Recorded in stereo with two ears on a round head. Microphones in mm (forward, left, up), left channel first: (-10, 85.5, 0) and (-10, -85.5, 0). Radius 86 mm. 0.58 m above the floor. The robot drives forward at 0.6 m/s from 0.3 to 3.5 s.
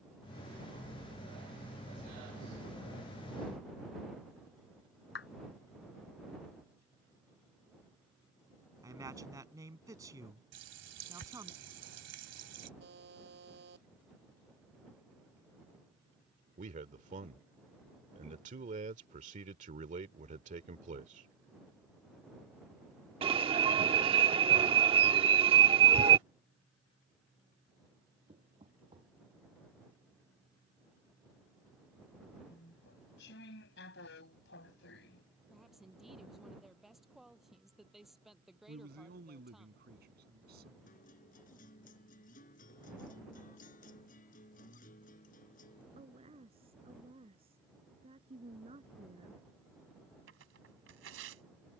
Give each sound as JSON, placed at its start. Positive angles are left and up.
{"t": 5.2, "sound": "a clap", "side_deg": 65}
{"t": 8.8, "sound": "a man speaking", "side_deg": -20}
{"t": 10.5, "sound": "a running tap", "side_deg": -70}
{"t": 12.8, "sound": "a buzzer", "side_deg": -65}
{"t": 16.6, "sound": "a man speaking", "side_deg": -45}
{"t": 23.2, "sound": "an alarm", "side_deg": -30}
{"t": 28.3, "sound": "knocking", "side_deg": -30}
{"t": 32.5, "sound": "chewing", "side_deg": 70}
{"t": 35.5, "sound": "a woman speaking", "side_deg": 0}
{"t": 38.7, "sound": "a man speaking", "side_deg": -60}
{"t": 40.9, "sound": "a guitar", "side_deg": 45}
{"t": 45.9, "sound": "a woman speaking", "side_deg": -35}
{"t": 50.3, "sound": "tearing paper", "side_deg": -80}